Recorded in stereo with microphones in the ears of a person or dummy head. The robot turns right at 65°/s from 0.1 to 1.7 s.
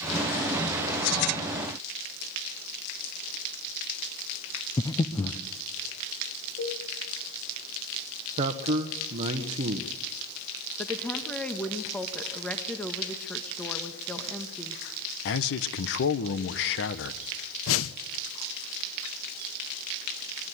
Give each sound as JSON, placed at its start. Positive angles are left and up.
{"t": 4.8, "sound": "breathing", "side_deg": 15, "distance_m": 1.2}
{"t": 6.6, "sound": "a cowbell", "side_deg": 45, "distance_m": 9.5}
{"t": 8.4, "sound": "a man speaking", "side_deg": -35, "distance_m": 1.5}
{"t": 10.8, "sound": "a woman speaking", "side_deg": 5, "distance_m": 1.7}
{"t": 15.2, "sound": "a man speaking", "side_deg": 70, "distance_m": 1.2}
{"t": 17.7, "sound": "a whoosh", "side_deg": 80, "distance_m": 0.8}